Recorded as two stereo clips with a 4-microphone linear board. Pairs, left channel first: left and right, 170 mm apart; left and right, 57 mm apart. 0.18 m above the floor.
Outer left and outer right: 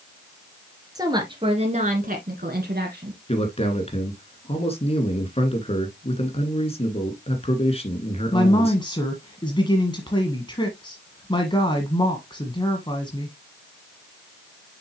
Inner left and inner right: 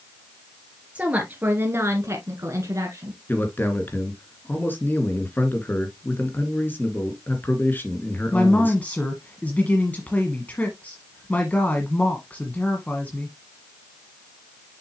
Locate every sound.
0.9 s a woman speaking: 20° right (ahead or behind), 2.5 m; by 3.2 s 55° right (ahead or behind), 2 m
3.3 s a man speaking: 35° left (ahead or behind), 2 m
8.3 s a woman speaking: 25° left (ahead or behind), 1.4 m